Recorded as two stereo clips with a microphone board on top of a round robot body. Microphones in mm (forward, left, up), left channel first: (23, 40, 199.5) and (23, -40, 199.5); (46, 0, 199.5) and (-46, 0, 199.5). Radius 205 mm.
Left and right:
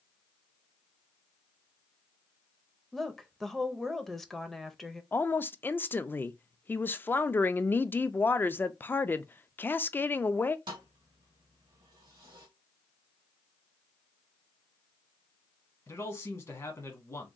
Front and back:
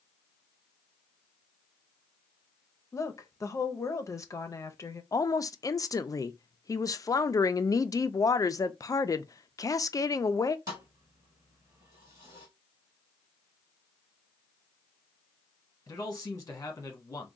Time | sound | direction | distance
2.9 | a woman speaking | 5° left | 1.0 m
5.1 | a woman speaking | 35° left | 0.6 m
10.7 | a thud | 125° right | 0.9 m
15.9 | a man speaking | 50° left | 1.6 m